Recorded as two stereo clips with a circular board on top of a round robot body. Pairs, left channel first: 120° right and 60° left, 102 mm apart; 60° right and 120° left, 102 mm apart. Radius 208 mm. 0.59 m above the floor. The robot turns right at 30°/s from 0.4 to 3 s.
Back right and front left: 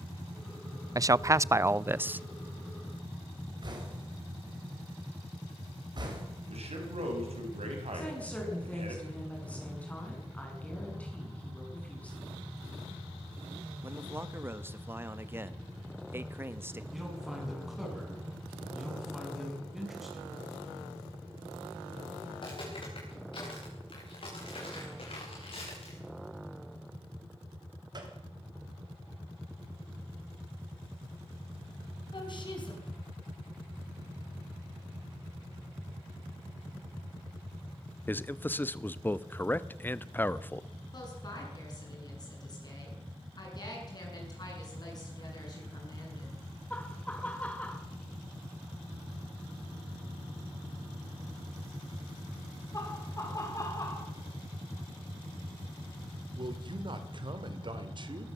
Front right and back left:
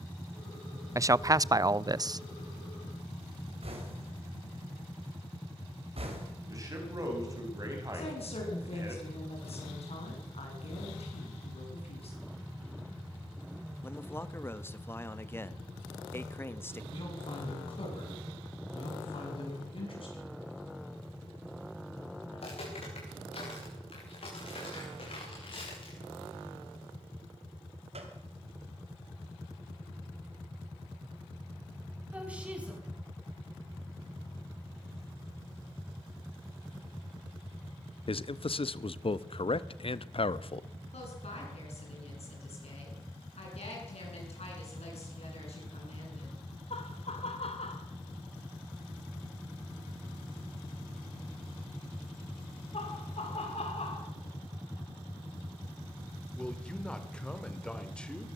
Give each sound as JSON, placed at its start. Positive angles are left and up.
{"t": 0.9, "sound": "a man speaking", "azimuth_deg": 85, "distance_m": 0.6}
{"t": 3.6, "sound": "knocking", "azimuth_deg": 105, "distance_m": 4.5}
{"t": 6.5, "sound": "a man speaking", "azimuth_deg": 65, "distance_m": 5.5}
{"t": 7.9, "sound": "a woman speaking", "azimuth_deg": -45, "distance_m": 7.0}
{"t": 13.8, "sound": "a man speaking", "azimuth_deg": 0, "distance_m": 1.6}
{"t": 16.9, "sound": "a man speaking", "azimuth_deg": -30, "distance_m": 8.0}
{"t": 22.3, "sound": "footsteps", "azimuth_deg": -80, "distance_m": 9.5}
{"t": 27.9, "sound": "a gunshot", "azimuth_deg": 105, "distance_m": 3.0}
{"t": 32.1, "sound": "a woman speaking", "azimuth_deg": -160, "distance_m": 5.5}
{"t": 38.1, "sound": "a man speaking", "azimuth_deg": -50, "distance_m": 1.0}
{"t": 40.9, "sound": "a woman speaking", "azimuth_deg": -70, "distance_m": 9.0}
{"t": 46.7, "sound": "laughter", "azimuth_deg": -45, "distance_m": 3.0}
{"t": 52.7, "sound": "laughter", "azimuth_deg": -60, "distance_m": 4.5}
{"t": 56.4, "sound": "a man speaking", "azimuth_deg": 20, "distance_m": 2.5}